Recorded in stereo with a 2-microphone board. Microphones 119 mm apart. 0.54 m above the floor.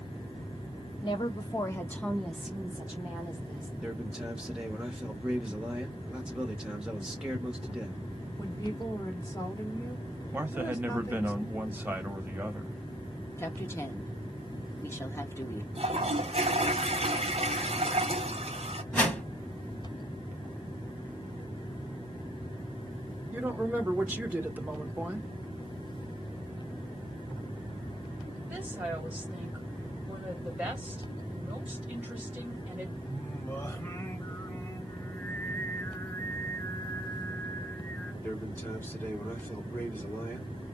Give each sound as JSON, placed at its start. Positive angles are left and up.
{"t": 1.0, "sound": "a woman speaking", "side_deg": 40, "distance_m": 0.9}
{"t": 3.8, "sound": "a man speaking", "side_deg": -5, "distance_m": 1.7}
{"t": 8.4, "sound": "a woman speaking", "side_deg": 25, "distance_m": 1.8}
{"t": 10.3, "sound": "a man speaking", "side_deg": -15, "distance_m": 0.9}
{"t": 13.4, "sound": "a woman speaking", "side_deg": 25, "distance_m": 0.9}
{"t": 15.8, "sound": "a toilet flushing", "side_deg": -60, "distance_m": 1.5}
{"t": 18.9, "sound": "a whoosh", "side_deg": 10, "distance_m": 1.6}
{"t": 23.3, "sound": "a woman speaking", "side_deg": -15, "distance_m": 1.1}
{"t": 28.5, "sound": "a woman speaking", "side_deg": -10, "distance_m": 2.5}
{"t": 33.0, "sound": "singing", "side_deg": 25, "distance_m": 0.9}
{"t": 38.2, "sound": "a man speaking", "side_deg": 15, "distance_m": 2.0}